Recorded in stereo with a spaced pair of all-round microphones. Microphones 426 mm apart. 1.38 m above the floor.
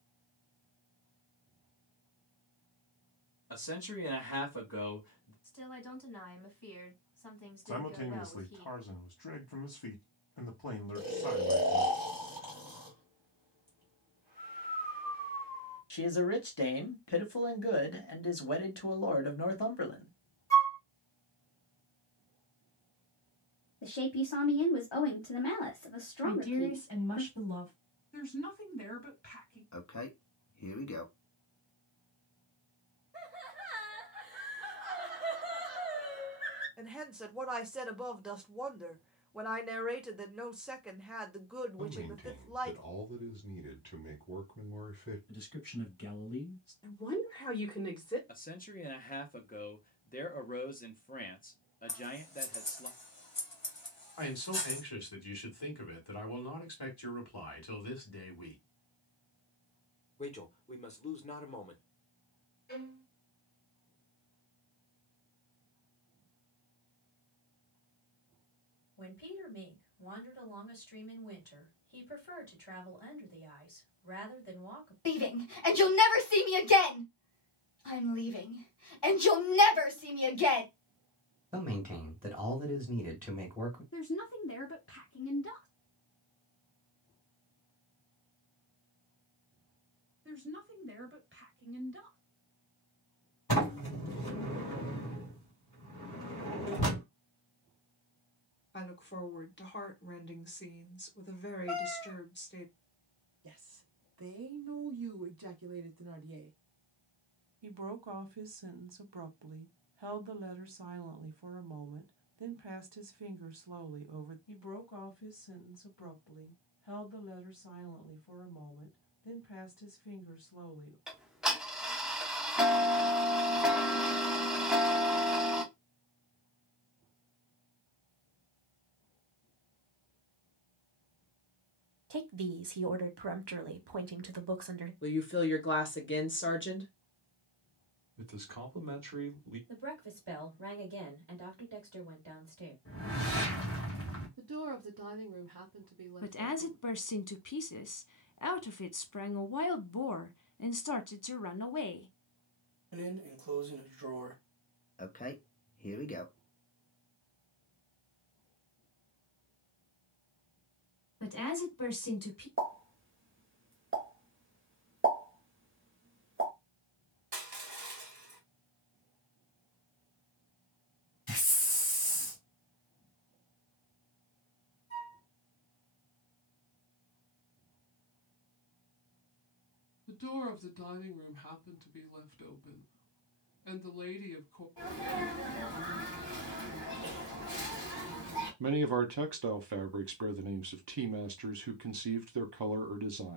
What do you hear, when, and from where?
3.5 s a man speaking: 55° left (ahead or behind), 1.3 m
5.4 s a woman speaking: 70° left (ahead or behind), 1.8 m
7.7 s a man speaking: 70° left (ahead or behind), 0.7 m
10.9 s snoring: 70° left (ahead or behind), 1.5 m
15.9 s a man speaking: 75° left (ahead or behind), 0.9 m
20.5 s a flute: 5° left (ahead or behind), 1.2 m
23.8 s a woman speaking: 75° left (ahead or behind), 0.9 m
26.2 s a woman speaking: 60° left (ahead or behind), 1.7 m
28.1 s a woman speaking: 20° left (ahead or behind), 1.8 m
29.7 s a man speaking: 45° left (ahead or behind), 0.6 m
33.1 s laughter: 15° right (ahead or behind), 0.8 m
36.8 s a woman speaking: centre (ahead or behind), 0.8 m
41.8 s a man speaking: 15° left (ahead or behind), 1.6 m
45.3 s a man speaking: 50° left (ahead or behind), 1.6 m
46.8 s a woman speaking: 10° left (ahead or behind), 1.0 m
48.3 s a man speaking: 20° left (ahead or behind), 0.7 m
51.9 s scissors: 75° left (ahead or behind), 0.9 m
54.2 s a man speaking: 65° left (ahead or behind), 1.4 m
60.2 s a man speaking: 15° left (ahead or behind), 0.9 m
62.7 s a violin: 20° left (ahead or behind), 1.2 m
69.0 s a woman speaking: 70° left (ahead or behind), 1.7 m
75.0 s a shout: 65° left (ahead or behind), 1.7 m
81.5 s a man speaking: 10° right (ahead or behind), 1.4 m
83.9 s a woman speaking: 35° left (ahead or behind), 0.7 m
90.2 s a woman speaking: 25° right (ahead or behind), 1.2 m
93.5 s a sliding door: 60° left (ahead or behind), 1.9 m
98.7 s a woman speaking: 25° left (ahead or behind), 1.0 m
101.7 s a cat meowing: 10° left (ahead or behind), 1.4 m
103.4 s a woman speaking: 55° right (ahead or behind), 0.9 m
107.6 s a woman speaking: 75° right (ahead or behind), 0.7 m
114.5 s a woman speaking: 80° left, 1.2 m
121.1 s ticking: centre (ahead or behind), 0.8 m
132.1 s a woman speaking: 70° right (ahead or behind), 0.7 m
135.0 s a woman speaking: 25° left (ahead or behind), 0.9 m
138.2 s a man speaking: 50° right (ahead or behind), 1.1 m
139.7 s a woman speaking: 70° right (ahead or behind), 1.2 m
142.8 s a whoosh: 30° left (ahead or behind), 1.4 m
144.4 s a woman speaking: 60° right (ahead or behind), 0.6 m
146.2 s a woman speaking: 45° left (ahead or behind), 0.5 m
152.9 s a drawer: 55° right (ahead or behind), 1.0 m
155.0 s a man speaking: 20° left (ahead or behind), 0.6 m
161.2 s a woman speaking: 50° left (ahead or behind), 1.5 m
162.6 s a pop: 30° right (ahead or behind), 0.9 m
167.3 s crushing: 65° right (ahead or behind), 1.2 m
171.3 s a hiss: 60° left (ahead or behind), 1.6 m
174.9 s a flute: 15° left (ahead or behind), 0.9 m
180.1 s a woman speaking: 75° left (ahead or behind), 1.8 m
184.8 s a sneeze: 85° left, 1.5 m
188.6 s a man speaking: 70° right (ahead or behind), 0.6 m